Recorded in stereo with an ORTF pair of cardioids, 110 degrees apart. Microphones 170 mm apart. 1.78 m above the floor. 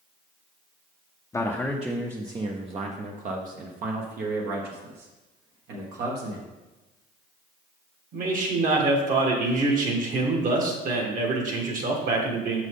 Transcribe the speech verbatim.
About a hundred juniors and seniors resigned from their clubs in a final fury of righteousness, and the clubs knew. May she not have thought it easier to change him thus than never to change herself back into being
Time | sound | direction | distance
1.3 | a man speaking | 15° left | 0.7 m
8.1 | a man speaking | 50° right | 1.9 m